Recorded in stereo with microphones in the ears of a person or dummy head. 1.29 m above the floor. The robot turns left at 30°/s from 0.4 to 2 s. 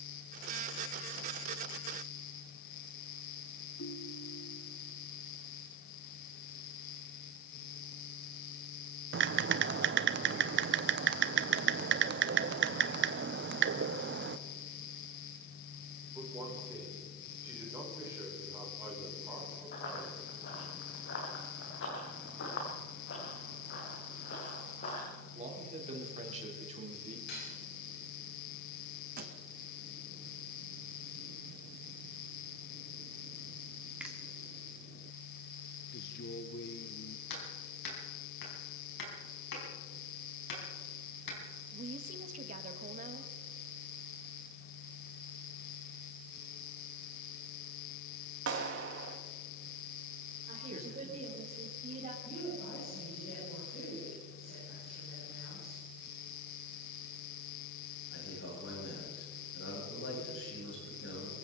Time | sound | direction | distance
3.8 | a ringtone | 70° left (ahead or behind) | 1.8 m
9.1 | typing on a keyboard | 55° right (ahead or behind) | 0.7 m
16.1 | a man speaking | 10° right (ahead or behind) | 6 m
19.7 | running footsteps | 60° left (ahead or behind) | 4.5 m
25.3 | a man speaking | 35° right (ahead or behind) | 3.5 m
27.3 | cutlery clinking | 65° left (ahead or behind) | 5 m
29.2 | a pop | 45° right (ahead or behind) | 1.4 m
34.0 | a finger snap | 5° right (ahead or behind) | 2 m
35.9 | a man speaking | 60° left (ahead or behind) | 1.1 m
37.3 | hammering | 75° left (ahead or behind) | 4.5 m
41.7 | a woman speaking | 50° right (ahead or behind) | 1.4 m
48.5 | a clap | 70° right (ahead or behind) | 1.8 m
50.5 | a woman speaking | 40° right (ahead or behind) | 3 m
52.2 | a woman speaking | 45° left (ahead or behind) | 10 m
58.1 | a man speaking | 90° left | 9 m